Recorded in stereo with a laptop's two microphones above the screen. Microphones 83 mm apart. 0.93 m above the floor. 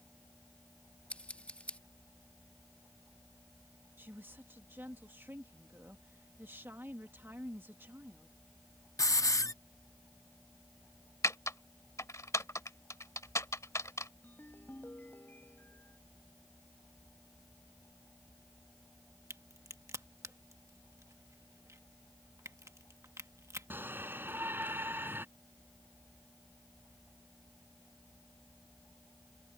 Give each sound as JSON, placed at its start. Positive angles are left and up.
{"t": 1.1, "sound": "scissors", "side_deg": 15}
{"t": 4.0, "sound": "a woman speaking", "side_deg": -25}
{"t": 9.0, "sound": "a hiss", "side_deg": 40}
{"t": 11.2, "sound": "typing on a keyboard", "side_deg": 40}
{"t": 14.2, "sound": "a ringtone", "side_deg": 25}
{"t": 19.3, "sound": "a crack", "side_deg": -40}
{"t": 23.7, "sound": "a shout", "side_deg": -25}